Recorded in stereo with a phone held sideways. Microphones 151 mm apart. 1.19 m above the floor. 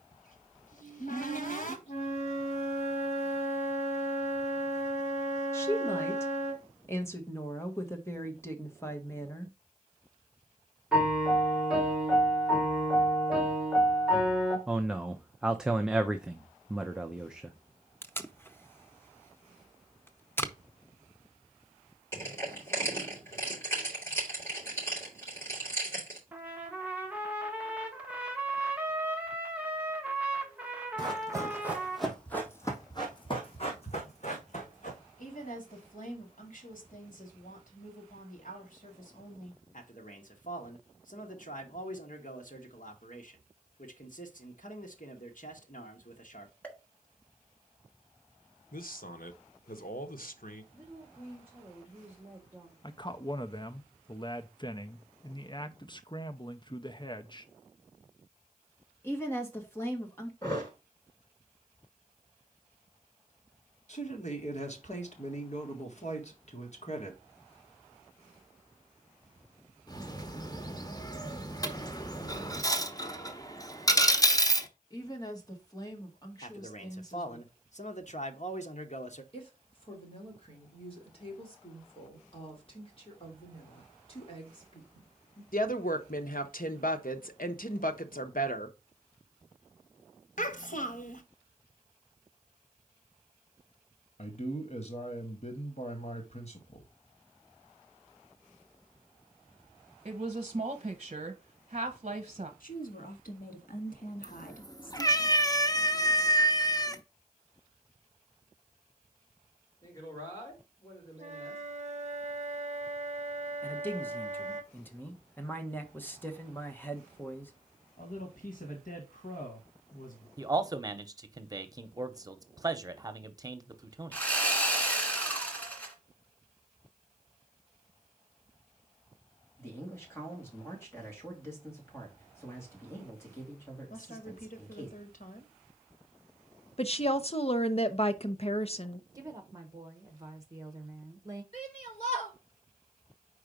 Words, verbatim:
"She might," answered Nora with a very dignified manner. "Oh no, I'll tell him everything," muttered Alyosha. Even as the flame of unctuous things is wont to move upon the outer surface only. After the rains have fallen, some of the tribe always undergo a surgical operation, which consists in cutting the skin of their chest and arms with a sharp. This sonnet has all the strange. Little green toad whose leg done. I caught one of them, the lad Fenning, in the act of scrambling through the hedge. Even as the flame of un- Certainly it has placed many notable flights to its credit. Even as the flame of unctuous After the rains have fallen, some of the tribe always undergo a certain. If for vanilla cream, use a tablespoonful of tincture of vanilla, two eggs beaten. The other workmen have tin buckets, and tin buckets are better. Action! I do as I am bidden by my principal. It was a small picture, half life-size. Shoes were often made of untanned hide. Think it'll ride? What did the man ask? And a dignity entered into me, and my neck was stiffened, my head poised. A little piece of a dead crow was... He also managed to convey King Orgzild's pleasure at having obtained the plutonium. The English columns marched at a short distance apart, so as to be able to give each other Must assistance. Must I repeat it for the third time? But she also learned that by comparison. Give it up, my boy, advised the elder man. Lay. Leave me alone!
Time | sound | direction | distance
0.1 | a cupboard door | 70° left (ahead or behind) | 1.3 m
1.9 | a flute | 50° left (ahead or behind) | 2.5 m
5.5 | a woman speaking | 20° left (ahead or behind) | 1.2 m
10.9 | a piano | 5° right (ahead or behind) | 3 m
14.7 | a man speaking | 5° right (ahead or behind) | 0.5 m
18.0 | tape being pulled | 15° left (ahead or behind) | 0.6 m
22.1 | crushing | 20° left (ahead or behind) | 4 m
26.3 | a trumpet | 10° right (ahead or behind) | 1.2 m
31.0 | running footsteps | 35° right (ahead or behind) | 1.9 m
35.2 | a woman speaking | 65° left (ahead or behind) | 3 m
39.7 | a man speaking | 70° left (ahead or behind) | 1.3 m
46.6 | a pop | 10° left (ahead or behind) | 1.3 m
48.7 | a man speaking | 80° left | 0.9 m
50.7 | a woman speaking | 15° right (ahead or behind) | 2 m
52.8 | a man speaking | 30° left (ahead or behind) | 0.5 m
59.0 | a woman speaking | 15° left (ahead or behind) | 1.8 m
60.4 | a thud | 25° left (ahead or behind) | 5 m
63.9 | a man speaking | 55° left (ahead or behind) | 1.8 m
69.9 | a bird | 30° left (ahead or behind) | 0.9 m
71.6 | a dropped coin | 25° left (ahead or behind) | 0.8 m
74.9 | a woman speaking | 25° left (ahead or behind) | 1.6 m
76.4 | a man speaking | 55° left (ahead or behind) | 0.8 m
79.3 | a woman speaking | 40° left (ahead or behind) | 3 m
85.5 | a woman speaking | 80° left | 0.8 m
90.4 | a child speaking | 65° left (ahead or behind) | 0.9 m
94.2 | a man speaking | 55° left (ahead or behind) | 1.0 m
100.0 | a woman speaking | 45° right (ahead or behind) | 1.1 m
102.6 | a woman speaking | 90° left | 1.7 m
104.2 | a cat meowing | 25° left (ahead or behind) | 0.6 m
109.8 | a woman speaking | 25° left (ahead or behind) | 4.5 m
111.2 | a flute | 50° right (ahead or behind) | 0.8 m
113.6 | a man speaking | 15° left (ahead or behind) | 1.1 m
118.0 | a man speaking | 70° left (ahead or behind) | 1.3 m
120.4 | a man speaking | 25° right (ahead or behind) | 0.7 m
124.1 | sawing | 10° left (ahead or behind) | 1.9 m
129.6 | a man speaking | 20° left (ahead or behind) | 2.5 m
133.9 | a woman speaking | 70° left (ahead or behind) | 1.2 m
136.8 | a woman speaking | 45° left (ahead or behind) | 0.5 m
139.2 | a woman speaking | 25° right (ahead or behind) | 1.3 m
141.5 | a shout | 50° left (ahead or behind) | 3.5 m